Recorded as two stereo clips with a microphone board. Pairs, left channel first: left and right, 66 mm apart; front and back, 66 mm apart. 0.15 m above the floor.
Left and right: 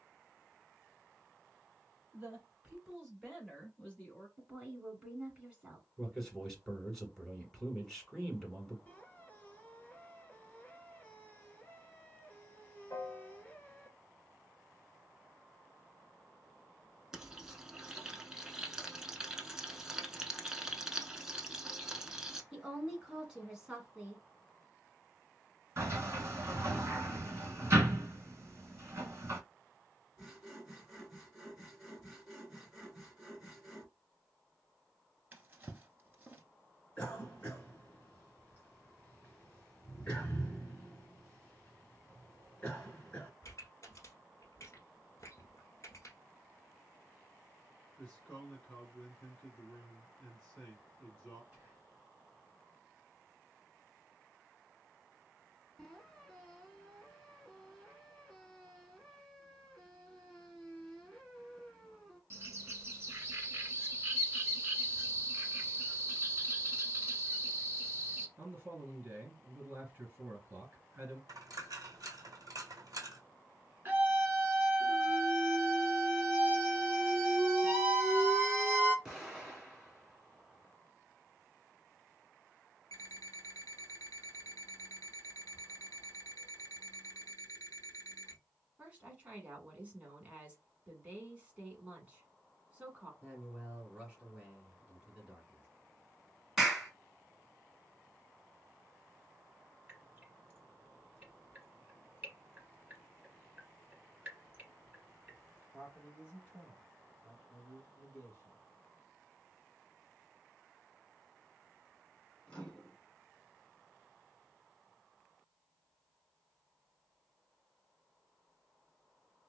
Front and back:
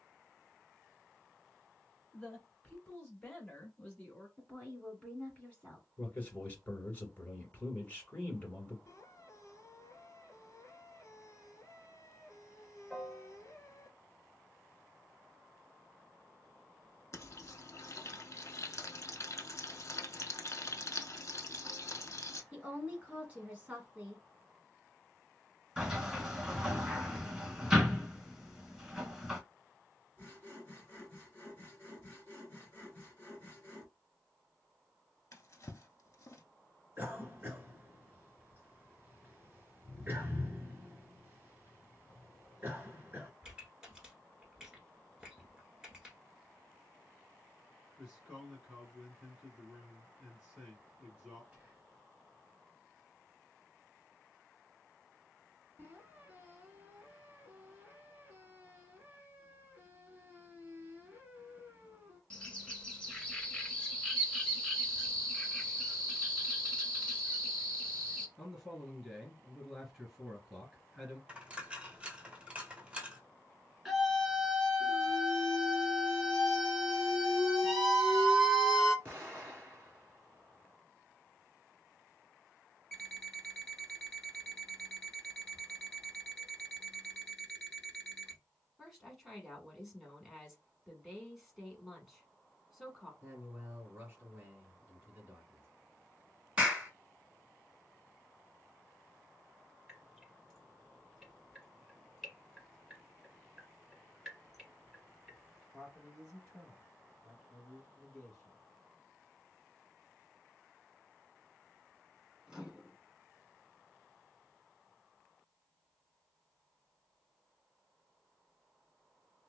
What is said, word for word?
The People's Banner was the orc. The boy you will bring up yourself. Raucous-voiced birds of brilliant plumage screamed among the... He only called to her softly. Raskolnikov went into the room and sank, exhausted. On the following day, a little after four o'clock, Adam... First, I tried out what is known as the Bay State Lunch, so-called. Samuel rushed away into the darkness. Property is eternal, like every negation.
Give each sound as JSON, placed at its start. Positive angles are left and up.
{"t": 2.1, "sound": "a woman speaking", "azimuth_deg": -55, "distance_m": 1.5}
{"t": 4.4, "sound": "a woman speaking", "azimuth_deg": -40, "distance_m": 1.7}
{"t": 6.0, "sound": "a man speaking", "azimuth_deg": 5, "distance_m": 1.2}
{"t": 8.9, "sound": "a squeak", "azimuth_deg": 25, "distance_m": 0.8}
{"t": 12.9, "sound": "a piano", "azimuth_deg": 90, "distance_m": 1.1}
{"t": 17.1, "sound": "frying", "azimuth_deg": -10, "distance_m": 0.5}
{"t": 22.5, "sound": "a woman speaking", "azimuth_deg": -155, "distance_m": 1.2}
{"t": 25.8, "sound": "a sliding door", "azimuth_deg": -105, "distance_m": 1.5}
{"t": 30.2, "sound": "sawing", "azimuth_deg": -25, "distance_m": 1.8}
{"t": 35.3, "sound": "a drawer", "azimuth_deg": -30, "distance_m": 0.8}
{"t": 37.0, "sound": "a cough", "azimuth_deg": 150, "distance_m": 1.5}
{"t": 43.4, "sound": "a pop", "azimuth_deg": 105, "distance_m": 1.0}
{"t": 48.0, "sound": "a man speaking", "azimuth_deg": 145, "distance_m": 1.3}
{"t": 51.5, "sound": "whispering", "azimuth_deg": -130, "distance_m": 1.3}
{"t": 55.8, "sound": "a squeak", "azimuth_deg": 160, "distance_m": 0.9}
{"t": 62.3, "sound": "a bird", "azimuth_deg": -70, "distance_m": 0.9}
{"t": 68.4, "sound": "a man speaking", "azimuth_deg": -95, "distance_m": 1.9}
{"t": 71.3, "sound": "a dropped coin", "azimuth_deg": -110, "distance_m": 0.8}
{"t": 73.8, "sound": "a scream", "azimuth_deg": -100, "distance_m": 1.6}
{"t": 79.0, "sound": "an explosion", "azimuth_deg": -165, "distance_m": 1.8}
{"t": 82.9, "sound": "an alarm clock", "azimuth_deg": 80, "distance_m": 0.8}
{"t": 88.8, "sound": "a woman speaking", "azimuth_deg": -100, "distance_m": 1.1}
{"t": 93.2, "sound": "a man speaking", "azimuth_deg": -155, "distance_m": 1.4}
{"t": 96.6, "sound": "a clap", "azimuth_deg": -165, "distance_m": 1.3}
{"t": 99.9, "sound": "dripping", "azimuth_deg": -95, "distance_m": 1.7}
{"t": 105.7, "sound": "a man speaking", "azimuth_deg": 65, "distance_m": 1.1}
{"t": 112.5, "sound": "a microwave", "azimuth_deg": 125, "distance_m": 0.8}